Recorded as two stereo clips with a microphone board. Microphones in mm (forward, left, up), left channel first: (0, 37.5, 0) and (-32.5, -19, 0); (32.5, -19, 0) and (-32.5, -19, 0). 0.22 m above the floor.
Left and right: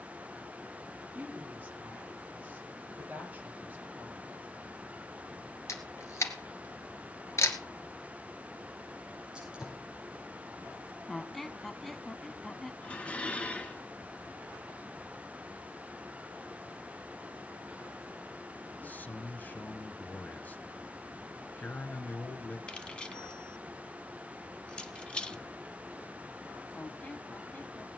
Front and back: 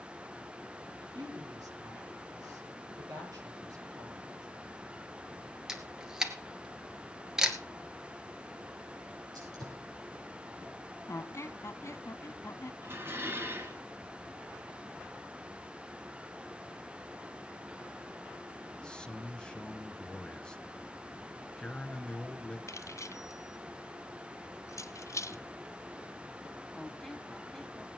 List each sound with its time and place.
1.0 s a woman speaking: 175° left, 5.5 m
5.7 s a camera shutter: 100° left, 2 m
9.3 s a gunshot: 165° left, 6.5 m
11.1 s a squeak: 25° right, 0.8 m
12.8 s dishes clattering: 130° left, 2.0 m
18.7 s a man speaking: 60° left, 1.2 m
22.7 s keys jangling: 10° right, 1.3 m
26.7 s a squeak: 75° left, 1.0 m